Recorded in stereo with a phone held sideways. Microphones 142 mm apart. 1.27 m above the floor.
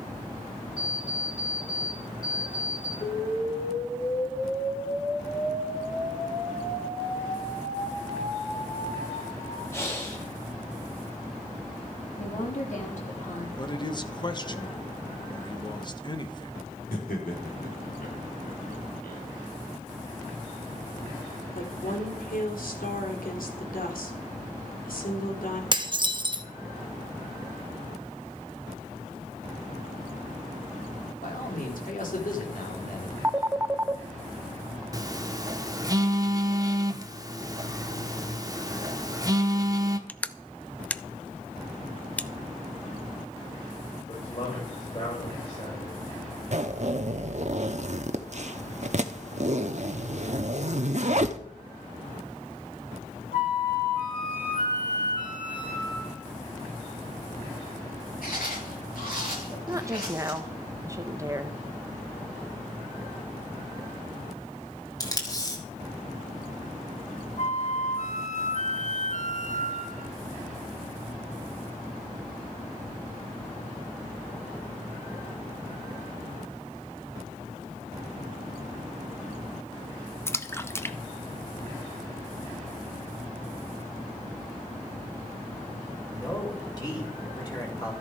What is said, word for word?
Down to the pond. But it is questionable whether he lost anything. Like one pale star against the dusk, a single diamond. By all means, pay us a visit now and then. Not just now. I shouldn't dare. No, gee, return pup.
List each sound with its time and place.
0.8 s an alarm clock: 65° left (ahead or behind), 6.5 m
3.0 s an explosion: 75° left (ahead or behind), 8.5 m
9.7 s breathing: 20° left (ahead or behind), 4 m
12.2 s a woman speaking: 60° left (ahead or behind), 3 m
13.6 s a man speaking: 30° left (ahead or behind), 1.3 m
16.9 s laughter: 85° left, 4 m
21.6 s a woman speaking: 80° left, 3 m
25.7 s dishes clattering: 35° right (ahead or behind), 0.9 m
31.2 s a man speaking: 70° left (ahead or behind), 3.5 m
33.2 s a phone ringing: 15° right (ahead or behind), 0.6 m
34.9 s a phone buzzing: 25° right (ahead or behind), 1.1 m
40.1 s crushing: 10° left (ahead or behind), 0.5 m
44.1 s a man speaking: 40° left (ahead or behind), 7 m
46.5 s a zipper: 55° right (ahead or behind), 1.0 m
53.3 s a flute: 70° left (ahead or behind), 6.5 m
58.2 s chewing: 75° left (ahead or behind), 8.5 m
59.7 s a woman speaking: 20° right (ahead or behind), 1.3 m
65.0 s tape being pulled: 25° left (ahead or behind), 2.5 m
67.4 s a flute: 55° left (ahead or behind), 1.1 m
80.3 s a splash: 15° left (ahead or behind), 0.8 m
86.1 s a man speaking: 25° left (ahead or behind), 5.5 m